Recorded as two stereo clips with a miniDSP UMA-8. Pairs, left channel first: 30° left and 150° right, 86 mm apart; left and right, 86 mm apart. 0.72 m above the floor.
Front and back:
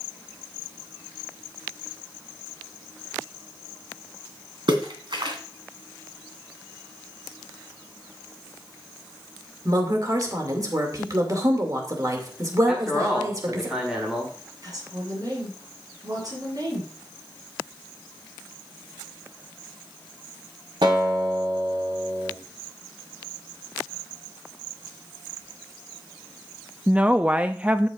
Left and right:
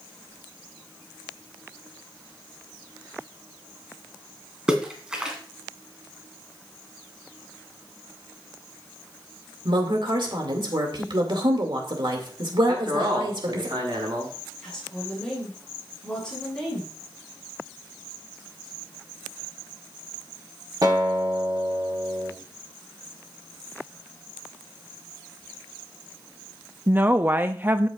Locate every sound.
4.7 s a splash: 170° right, 2 m
9.7 s a woman speaking: 105° right, 2.5 m
12.7 s a man speaking: 65° right, 5.5 m
14.6 s a woman speaking: 170° left, 7 m
20.8 s a guitar: 130° right, 4 m
26.9 s a woman speaking: 100° right, 0.5 m